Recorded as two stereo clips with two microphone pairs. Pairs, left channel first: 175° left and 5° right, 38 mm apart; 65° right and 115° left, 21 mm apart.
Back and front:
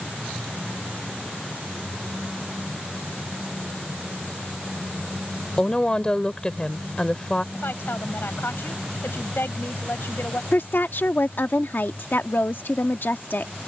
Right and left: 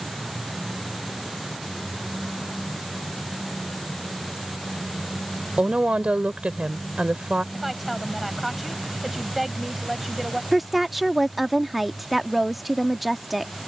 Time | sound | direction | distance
5.6 | a woman speaking | 110° left | ?
7.5 | a woman speaking | 160° right | ?
10.5 | a woman speaking | 160° right | ?